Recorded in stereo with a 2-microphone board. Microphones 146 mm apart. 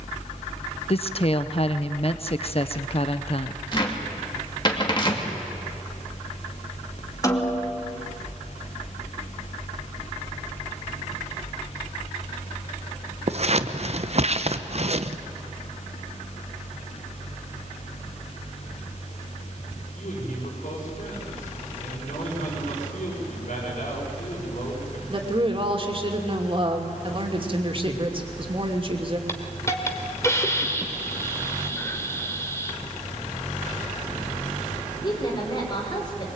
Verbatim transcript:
This tale had an immense success in Carentan. You and me were close friends, and knowing how you must feel to be ratted out is low. That through it all she should have known love and learned its tender secrets was more than she deserved. We've never met my husband.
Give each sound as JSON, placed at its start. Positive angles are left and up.
{"t": 0.9, "sound": "a woman speaking", "side_deg": 45, "distance_m": 0.7}
{"t": 3.7, "sound": "a cupboard door", "side_deg": 35, "distance_m": 2.5}
{"t": 7.2, "sound": "a snare drum", "side_deg": 25, "distance_m": 2.5}
{"t": 13.3, "sound": "scissors", "side_deg": -50, "distance_m": 0.9}
{"t": 19.9, "sound": "a man speaking", "side_deg": 65, "distance_m": 8.0}
{"t": 25.1, "sound": "a woman speaking", "side_deg": -40, "distance_m": 2.5}
{"t": 29.3, "sound": "a hiss", "side_deg": 20, "distance_m": 2.0}
{"t": 35.0, "sound": "a woman speaking", "side_deg": 35, "distance_m": 5.0}